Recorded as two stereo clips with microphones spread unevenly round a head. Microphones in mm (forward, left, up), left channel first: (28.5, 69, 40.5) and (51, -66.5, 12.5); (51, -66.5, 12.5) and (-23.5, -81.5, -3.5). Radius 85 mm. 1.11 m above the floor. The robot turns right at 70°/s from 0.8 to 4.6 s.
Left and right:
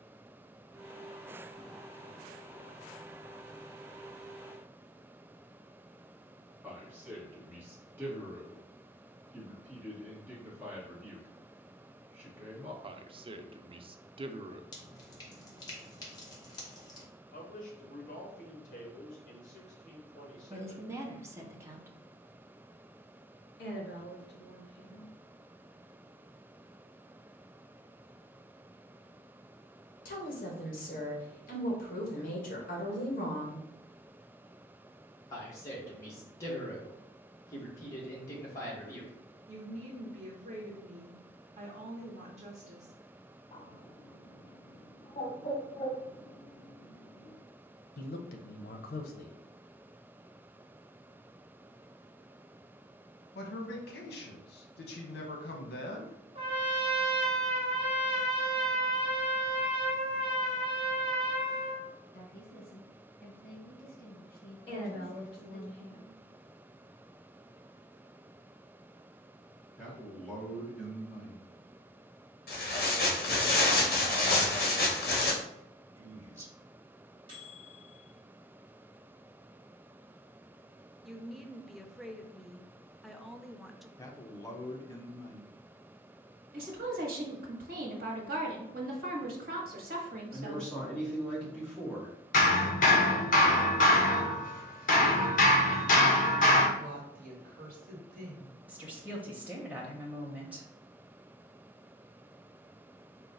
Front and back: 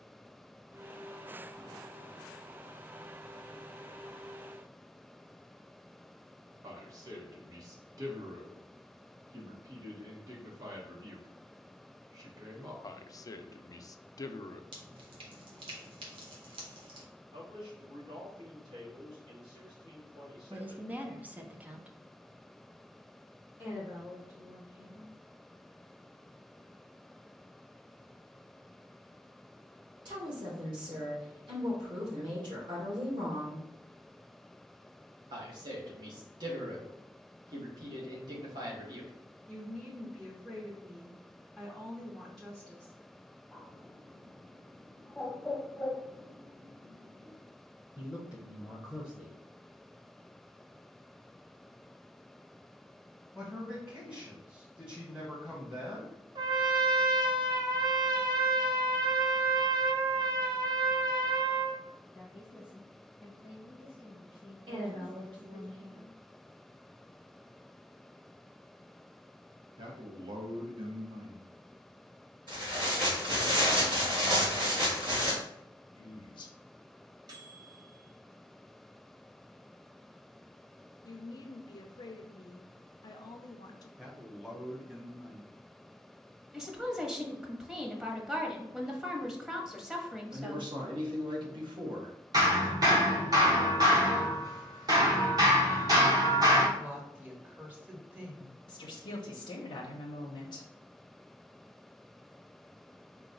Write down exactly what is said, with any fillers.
I said Miss Devereaux, he repeated in dignified rebuke. She came up. I said Miss Devereaux. Published Rudolphine tables in sixteen twenty-seven. What is the matter? Said the Count. Annabelle went to work here. Tell us of them, sir, and we'll prove the Major utterly wrong. I said Miss Devereaux, he repeated in dignified rebuke. You needn't be afraid of me. I only want justice. He looked at me more closely. But her vacations, did she never come then? Annabelle went to work here. That will load in the money. Please. You needn't be afraid of me. I only want to... That will load in the money. I suppose I shouldn't complain about a garden when the farmer's crops are suffering so. I never saw anything like it before. What the accursed thing? Mister Skeelty stared at him a moment.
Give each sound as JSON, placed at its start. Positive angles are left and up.
{"t": 6.6, "sound": "a man speaking", "azimuth_deg": -150, "distance_m": 1.1}
{"t": 12.8, "sound": "a man speaking", "azimuth_deg": -35, "distance_m": 0.5}
{"t": 14.7, "sound": "dripping", "azimuth_deg": 170, "distance_m": 0.7}
{"t": 17.3, "sound": "a man speaking", "azimuth_deg": 145, "distance_m": 1.2}
{"t": 20.5, "sound": "a woman speaking", "azimuth_deg": -125, "distance_m": 0.6}
{"t": 23.6, "sound": "a woman speaking", "azimuth_deg": 125, "distance_m": 1.9}
{"t": 30.1, "sound": "a woman speaking", "azimuth_deg": 145, "distance_m": 1.1}
{"t": 35.3, "sound": "a man speaking", "azimuth_deg": 175, "distance_m": 1.3}
{"t": 39.5, "sound": "a woman speaking", "azimuth_deg": -85, "distance_m": 1.0}
{"t": 43.5, "sound": "a bird", "azimuth_deg": 90, "distance_m": 0.7}
{"t": 48.0, "sound": "a man speaking", "azimuth_deg": 110, "distance_m": 0.7}
{"t": 53.4, "sound": "a man speaking", "azimuth_deg": 110, "distance_m": 0.9}
{"t": 56.4, "sound": "a trumpet", "azimuth_deg": -140, "distance_m": 0.8}
{"t": 62.1, "sound": "a woman speaking", "azimuth_deg": 120, "distance_m": 1.2}
{"t": 64.7, "sound": "a woman speaking", "azimuth_deg": 160, "distance_m": 1.7}
{"t": 69.8, "sound": "a man speaking", "azimuth_deg": -170, "distance_m": 1.0}
{"t": 72.5, "sound": "tearing paper", "azimuth_deg": 135, "distance_m": 1.1}
{"t": 76.0, "sound": "a man speaking", "azimuth_deg": -15, "distance_m": 0.7}
{"t": 77.3, "sound": "a microwave", "azimuth_deg": -140, "distance_m": 1.4}
{"t": 81.0, "sound": "a woman speaking", "azimuth_deg": -5, "distance_m": 0.6}
{"t": 84.0, "sound": "a man speaking", "azimuth_deg": 155, "distance_m": 0.6}
{"t": 86.5, "sound": "a woman speaking", "azimuth_deg": -85, "distance_m": 1.2}
{"t": 90.3, "sound": "a man speaking", "azimuth_deg": -170, "distance_m": 1.1}
{"t": 92.3, "sound": "hammering", "azimuth_deg": 140, "distance_m": 0.7}
{"t": 96.8, "sound": "a woman speaking", "azimuth_deg": -100, "distance_m": 1.4}
{"t": 98.7, "sound": "a woman speaking", "azimuth_deg": -5, "distance_m": 0.7}